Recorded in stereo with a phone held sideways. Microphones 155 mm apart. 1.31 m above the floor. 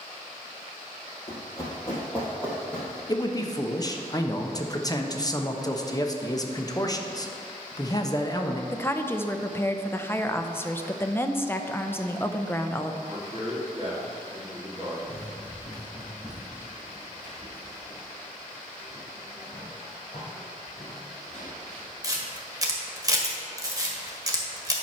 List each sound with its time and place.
1.3 s running footsteps: 25° left (ahead or behind), 2.5 m; by 3.0 s 5° left (ahead or behind), 3.5 m
3.1 s a man speaking: 25° left (ahead or behind), 0.7 m
8.7 s a woman speaking: 15° left (ahead or behind), 0.6 m
13.1 s a man speaking: 45° right (ahead or behind), 2 m
15.0 s running footsteps: 5° left (ahead or behind), 3 m; by 21.9 s 50° left (ahead or behind), 5 m
22.0 s a camera shutter: 25° right (ahead or behind), 1.4 m